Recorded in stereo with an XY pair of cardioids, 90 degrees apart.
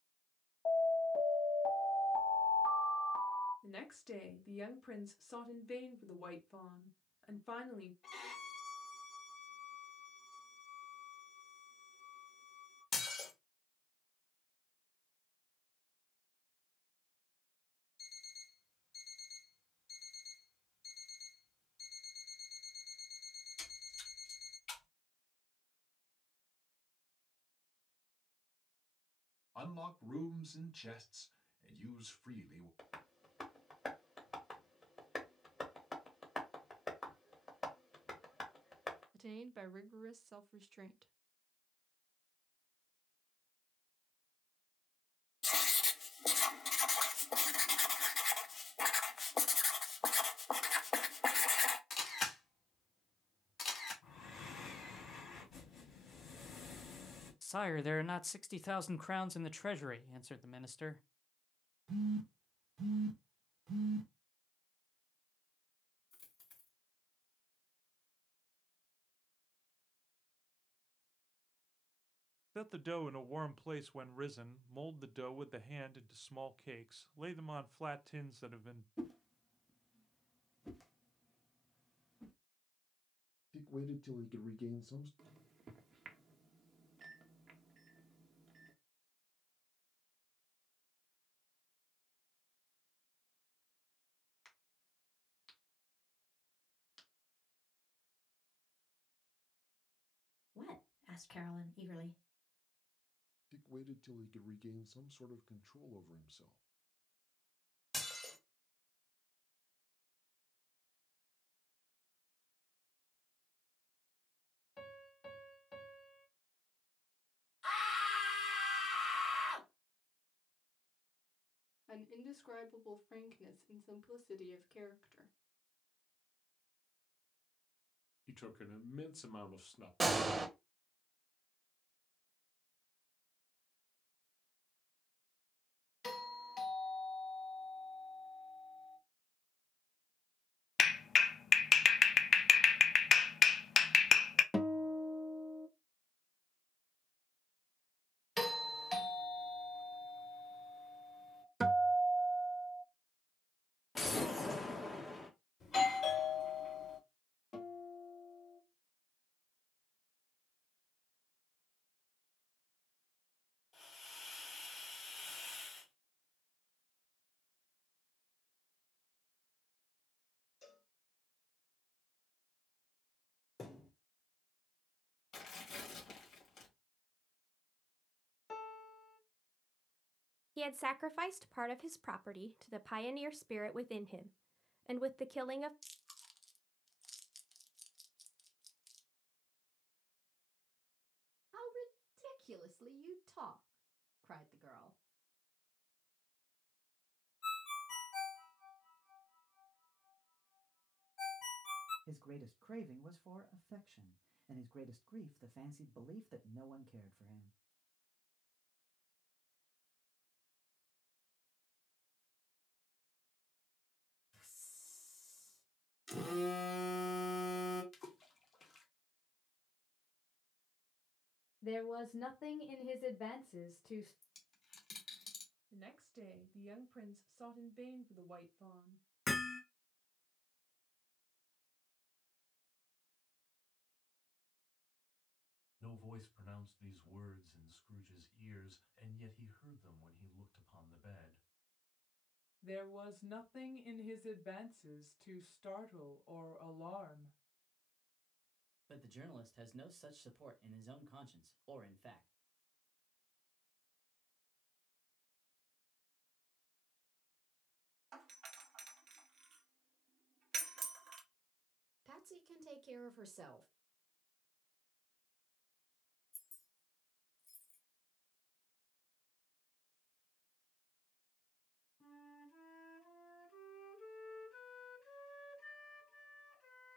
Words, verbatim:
The next day, the young prince sought in vain for the white fawn, and finally unlock rooms and chests and use freely. Attained by rigorous self-restraint. Sire, there are not sixty thousand crowns in the treasury, answered the minister. Set the dough in a warm place when risen, mold the dough with the hand into small cakes, lay them on flat tins that have been... Dick waited till he could regain some... What? Asked Carolyn eagerly. Dick waited till he could regain some sort of control over himself. An indescribable frankness and simplicity of character. He took an immense amount of snuff. He had sacrificed part of his property to the pioneer spirit within him, and with the killing of How ridiculously you talk, cried the girl. His greatest craving was for affection, and his greatest grief the fancied belief that no one cared for him. There was nothing in his advances to... The next day, the young prince sought in vain for the white fawn. No voice pronounced these words in Scrooge's ears, and yet he heard them when he looked upon the bed. There was nothing in his advances to startle or alarm. But the journalist has no such support in his own conscience, or in fact. Patsy can take care of herself.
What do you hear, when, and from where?
0.7 s an alarm: 60° left, 2 m
3.6 s a woman speaking: 45° left, 1.8 m
8.0 s a violin: 60° left, 2 m
12.9 s dishes clattering: 55° left, 1.3 m
18.0 s an alarm clock: 50° left, 3 m
23.6 s a splash: 60° left, 2.5 m
29.6 s a man speaking: 30° left, 2 m
32.8 s tapping: 20° left, 1.7 m
39.1 s a woman speaking: 50° right, 0.6 m
45.4 s writing: 40° left, 0.6 m
51.9 s a camera shutter: 45° left, 1.6 m
54.0 s breathing: 60° left, 2.5 m
57.4 s a man speaking: 30° left, 0.5 m
61.9 s a phone buzzing: 55° right, 1.1 m
66.1 s a dropped coin: 65° left, 3 m
72.5 s a man speaking: 25° right, 0.5 m
79.0 s a whoosh: 5° right, 0.8 m
83.5 s a man speaking: 35° left, 1.1 m
85.2 s a microwave: 50° right, 1.0 m
94.5 s a crack: 30° left, 2 m
100.5 s a woman speaking: 50° left, 2.5 m
103.5 s a man speaking: 30° left, 0.9 m
107.9 s dishes clattering: 15° left, 1.5 m
114.8 s a piano: 45° left, 1.5 m
117.6 s a scream: 40° left, 3 m
121.9 s a woman speaking: 35° left, 1.8 m
128.3 s a man speaking: 40° left, 1.4 m
130.0 s a gunshot: 30° right, 1.2 m
136.0 s a doorbell: 45° left, 1.6 m
140.8 s a clap: 50° left, 0.5 m
144.5 s a guitar: 10° left, 0.6 m
148.4 s a doorbell: straight ahead, 1.3 m
151.6 s a guitar: 35° right, 0.5 m
153.9 s an explosion: 25° left, 1.3 m
155.6 s a doorbell: 45° left, 3 m
157.5 s a guitar: 55° left, 3 m
163.7 s a hiss: 35° left, 2.5 m
170.6 s a cowbell: 35° left, 3 m
173.6 s a thud: 40° left, 2 m
175.3 s tearing paper: 60° left, 2.5 m
178.5 s a piano: 35° left, 0.8 m
180.6 s a woman speaking: 15° right, 0.5 m
185.8 s chewing: 5° right, 0.8 m
191.5 s a woman speaking: 60° right, 0.8 m
197.4 s a ringtone: 65° left, 2 m
202.1 s a man speaking: 55° right, 0.8 m
214.3 s a hiss: 35° left, 2 m
216.1 s a phone buzzing: 5° left, 1.2 m
217.9 s a splash: 35° left, 1.4 m
221.6 s a woman speaking: 65° left, 1.0 m
224.2 s a dropped coin: 45° left, 1.9 m
225.7 s a woman speaking: 45° right, 1.2 m
229.3 s hammering: 25° left, 2 m
235.8 s a man speaking: 55° left, 3 m
242.6 s a woman speaking: 60° left, 1.8 m
248.9 s a man speaking: 50° right, 1.2 m
258.1 s a doorbell: 65° right, 1.0 m
262.1 s a woman speaking: 50° right, 1.2 m
266.3 s keys jangling: 40° left, 1.4 m
272.0 s a flute: 45° left, 3.5 m